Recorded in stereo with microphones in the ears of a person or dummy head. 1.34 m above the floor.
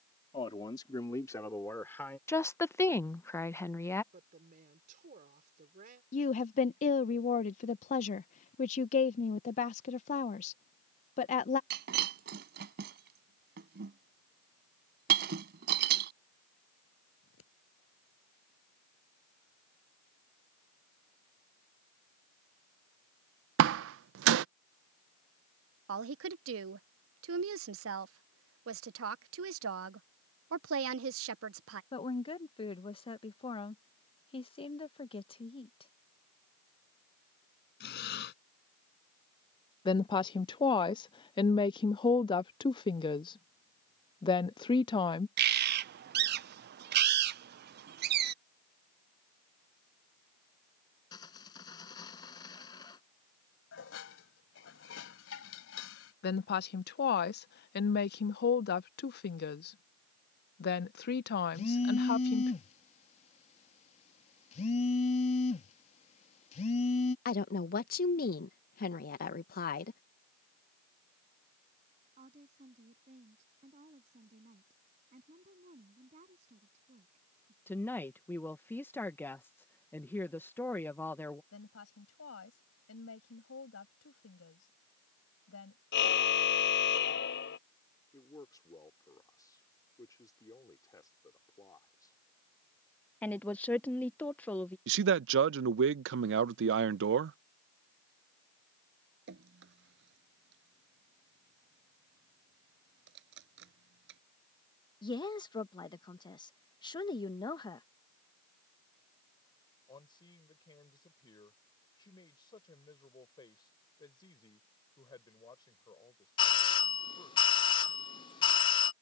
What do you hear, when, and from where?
0.3 s a man speaking: 35° left (ahead or behind); by 2.2 s 15° left (ahead or behind)
2.3 s a woman speaking: 10° left (ahead or behind)
4.1 s a woman speaking: 50° right (ahead or behind)
6.1 s a woman speaking: 50° left (ahead or behind)
11.7 s breaking glass: 60° right (ahead or behind)
17.2 s scissors: 85° left
23.6 s a door slam: 70° right (ahead or behind)
25.9 s a woman speaking: 75° right (ahead or behind)
31.9 s a woman speaking: 25° left (ahead or behind)
37.8 s breathing: 65° left (ahead or behind)
39.9 s a woman speaking: 25° left (ahead or behind)
45.4 s a bird: 55° right (ahead or behind)
51.1 s sawing: 25° left (ahead or behind)
53.7 s dishes clattering: 80° left
56.2 s a woman speaking: 50° left (ahead or behind)
61.5 s a phone buzzing: 40° left (ahead or behind)
67.2 s a woman speaking: 45° left (ahead or behind)
72.2 s a woman speaking: 40° right (ahead or behind)
77.7 s a woman speaking: 10° left (ahead or behind)
81.5 s a woman speaking: 80° left
85.9 s a car horn: 70° left (ahead or behind)
88.1 s a man speaking: 15° left (ahead or behind)
93.2 s a woman speaking: 10° left (ahead or behind)
94.9 s a man speaking: 75° right (ahead or behind)
99.3 s dripping: 70° right (ahead or behind)
105.0 s a woman speaking: 20° left (ahead or behind)
109.9 s a man speaking: 20° left (ahead or behind)
116.4 s a doorbell: 25° left (ahead or behind)